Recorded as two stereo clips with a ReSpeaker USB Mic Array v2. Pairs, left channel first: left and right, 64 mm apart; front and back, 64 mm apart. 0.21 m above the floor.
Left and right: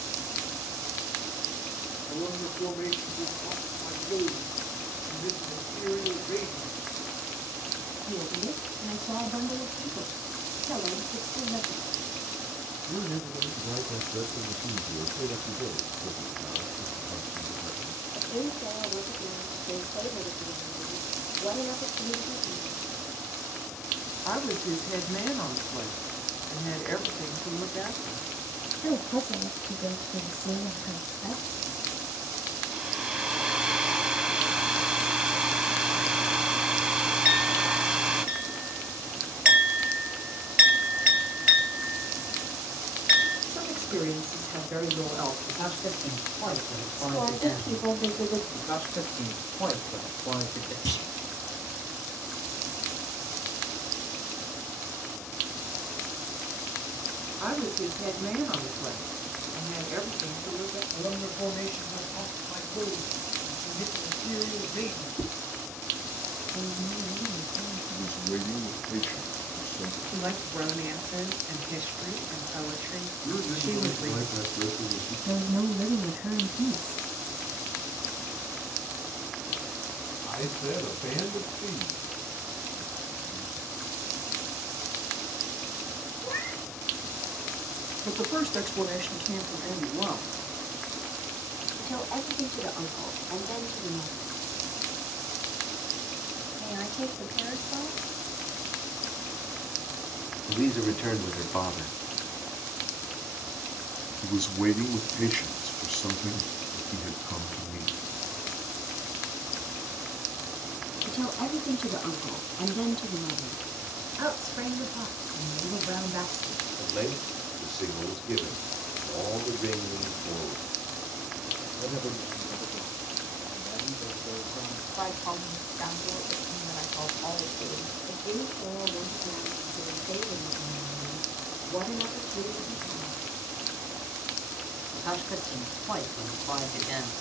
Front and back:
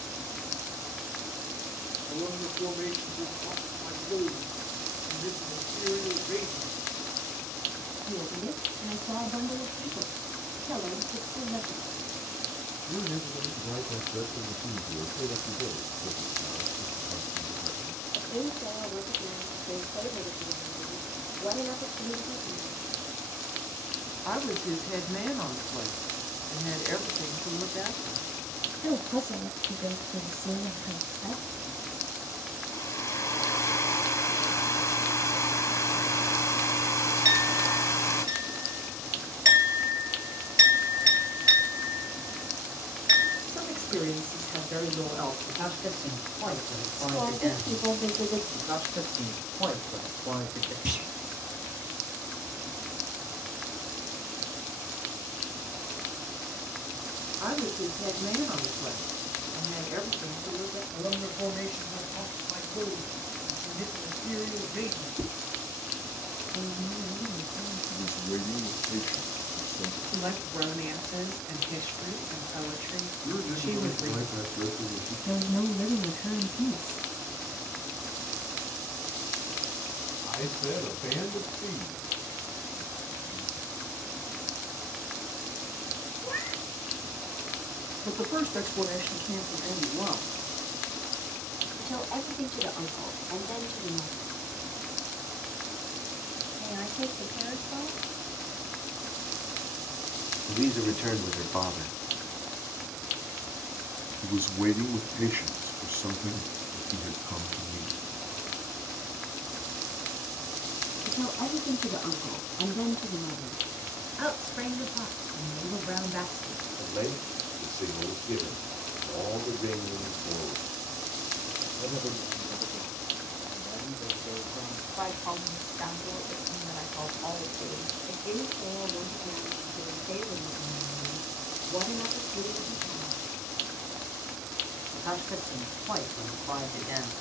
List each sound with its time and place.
2.1 s a man speaking: 100° left, 3 m
8.1 s a woman speaking: 170° right, 1.5 m
12.9 s a man speaking: 60° right, 1.0 m
18.1 s a woman speaking: 105° left, 3 m
24.2 s a woman speaking: 105° left, 1.2 m
28.8 s a woman speaking: 135° left, 2.5 m
32.7 s a hair dryer: 15° right, 0.7 m
37.2 s a clink: 160° right, 2.5 m
43.5 s a man speaking: 145° right, 2 m
45.5 s a man speaking: 115° left, 3.5 m
47.0 s a woman speaking: 80° left, 1.3 m
48.5 s a man speaking: 135° left, 2.5 m
50.9 s a clunk: 110° left, 4 m
57.4 s a woman speaking: 175° right, 1.9 m
60.9 s a man speaking: 100° left, 3 m
65.2 s a whoosh: 135° left, 3.5 m
66.5 s a woman speaking: 135° left, 1.3 m
67.9 s a man speaking: 40° left, 2.0 m
70.1 s a woman speaking: 155° right, 2.5 m
73.2 s a man speaking: 135° left, 2.5 m
75.2 s a woman speaking: 70° right, 1.2 m
80.2 s a man speaking: 70° left, 2.0 m
86.2 s a cat meowing: 65° left, 1.3 m
88.0 s a woman speaking: 165° right, 1.1 m
91.8 s a woman speaking: 115° left, 1.3 m
96.6 s a woman speaking: 175° left, 1.0 m
100.5 s a man speaking: 125° left, 1.0 m
104.2 s a man speaking: 170° left, 1.3 m
111.0 s a woman speaking: 25° left, 1.3 m
114.2 s a woman speaking: 115° right, 1.7 m
116.8 s a man speaking: 175° left, 3.5 m
121.8 s a man speaking: 170° left, 2.5 m
124.9 s a woman speaking: 110° left, 1.1 m
128.1 s a woman speaking: 105° left, 4 m
134.9 s a man speaking: 165° left, 1.5 m